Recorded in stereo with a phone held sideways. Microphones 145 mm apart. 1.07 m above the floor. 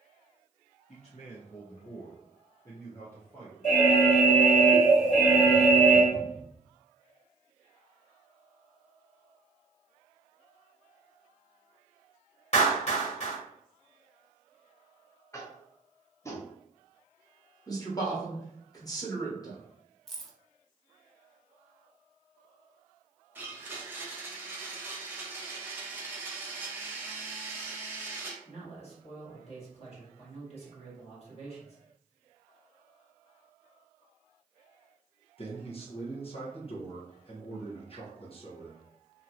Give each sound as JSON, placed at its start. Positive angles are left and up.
{"t": 0.9, "sound": "a man speaking", "side_deg": 50, "distance_m": 0.8}
{"t": 3.6, "sound": "an alarm", "side_deg": 55, "distance_m": 1.0}
{"t": 6.1, "sound": "a cupboard door", "side_deg": 50, "distance_m": 1.1}
{"t": 12.5, "sound": "a clap", "side_deg": 50, "distance_m": 1.2}
{"t": 15.3, "sound": "tapping", "side_deg": 20, "distance_m": 0.6}
{"t": 17.7, "sound": "a man speaking", "side_deg": 25, "distance_m": 1.1}
{"t": 20.1, "sound": "keys jangling", "side_deg": 0, "distance_m": 0.5}
{"t": 23.4, "sound": "a blender", "side_deg": -15, "distance_m": 0.6}
{"t": 28.4, "sound": "a man speaking", "side_deg": 45, "distance_m": 1.5}
{"t": 35.4, "sound": "a man speaking", "side_deg": 40, "distance_m": 1.0}